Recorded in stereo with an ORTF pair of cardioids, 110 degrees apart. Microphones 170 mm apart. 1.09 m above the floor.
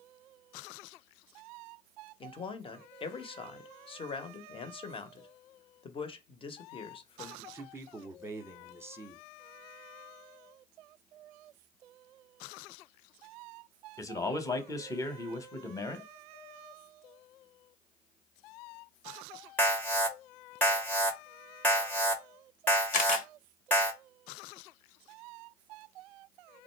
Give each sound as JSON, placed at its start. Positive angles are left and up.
{"t": 2.2, "sound": "a man speaking", "azimuth_deg": 30, "distance_m": 0.8}
{"t": 7.5, "sound": "a man speaking", "azimuth_deg": -15, "distance_m": 0.8}
{"t": 14.0, "sound": "a man speaking", "azimuth_deg": 20, "distance_m": 0.9}
{"t": 19.6, "sound": "an alarm", "azimuth_deg": 10, "distance_m": 0.9}
{"t": 22.9, "sound": "a camera shutter", "azimuth_deg": 55, "distance_m": 1.0}